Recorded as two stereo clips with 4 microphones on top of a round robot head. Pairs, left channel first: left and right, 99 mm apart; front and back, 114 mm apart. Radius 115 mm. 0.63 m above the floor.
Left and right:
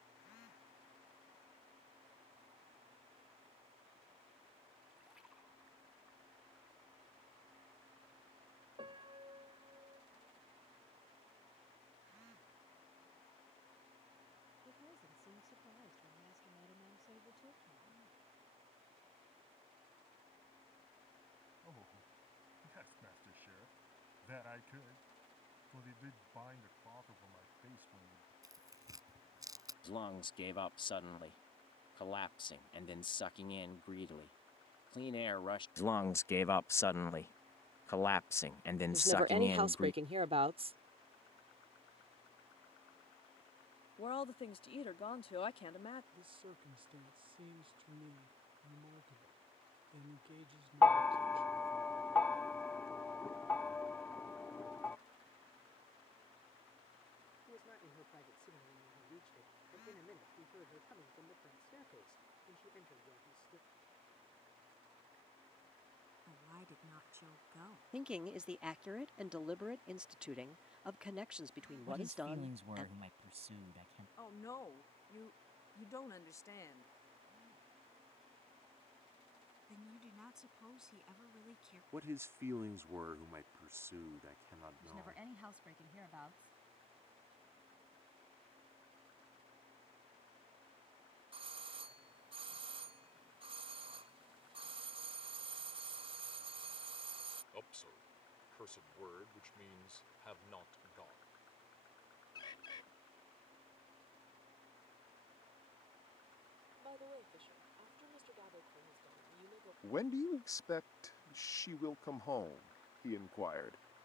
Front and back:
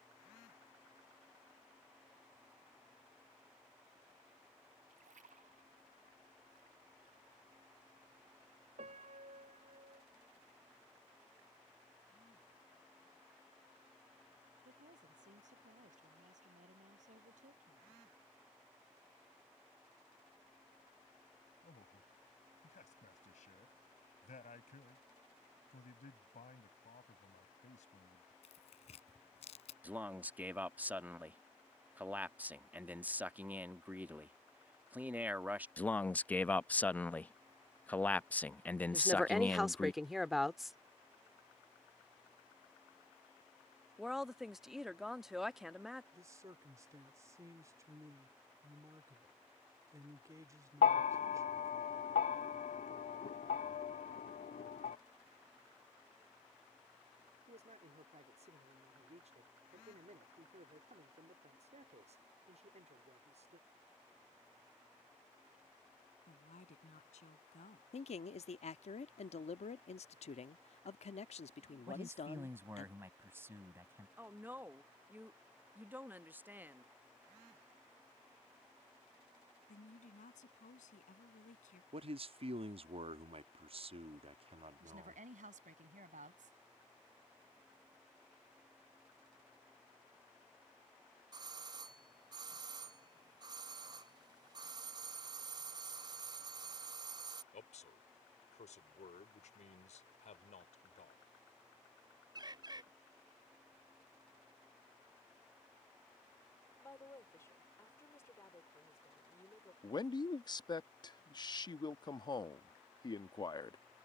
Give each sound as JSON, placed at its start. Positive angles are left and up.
{"t": 4.9, "sound": "a splash", "azimuth_deg": -175}
{"t": 8.8, "sound": "a piano", "azimuth_deg": -140}
{"t": 14.6, "sound": "a woman speaking", "azimuth_deg": 180}
{"t": 21.6, "sound": "a man speaking", "azimuth_deg": -20}
{"t": 28.4, "sound": "tearing paper", "azimuth_deg": -40}
{"t": 29.8, "sound": "a man speaking", "azimuth_deg": 105}
{"t": 35.8, "sound": "a man speaking", "azimuth_deg": 65}
{"t": 38.9, "sound": "a woman speaking", "azimuth_deg": -90}
{"t": 44.0, "sound": "a woman speaking", "azimuth_deg": 95}
{"t": 46.1, "sound": "a man speaking", "azimuth_deg": -115}
{"t": 50.8, "sound": "a bell", "azimuth_deg": 15}
{"t": 57.5, "sound": "a man speaking", "azimuth_deg": 170}
{"t": 66.3, "sound": "a woman speaking", "azimuth_deg": -25}
{"t": 67.9, "sound": "a man speaking", "azimuth_deg": -10}
{"t": 71.9, "sound": "a man speaking", "azimuth_deg": -105}
{"t": 74.2, "sound": "a woman speaking", "azimuth_deg": 120}
{"t": 79.7, "sound": "a woman speaking", "azimuth_deg": -5}
{"t": 81.9, "sound": "a man speaking", "azimuth_deg": -155}
{"t": 84.8, "sound": "a woman speaking", "azimuth_deg": -170}
{"t": 91.3, "sound": "a doorbell", "azimuth_deg": -125}
{"t": 97.5, "sound": "a man speaking", "azimuth_deg": 10}
{"t": 102.3, "sound": "a bird", "azimuth_deg": 130}
{"t": 106.8, "sound": "a woman speaking", "azimuth_deg": -70}
{"t": 109.8, "sound": "a man speaking", "azimuth_deg": 40}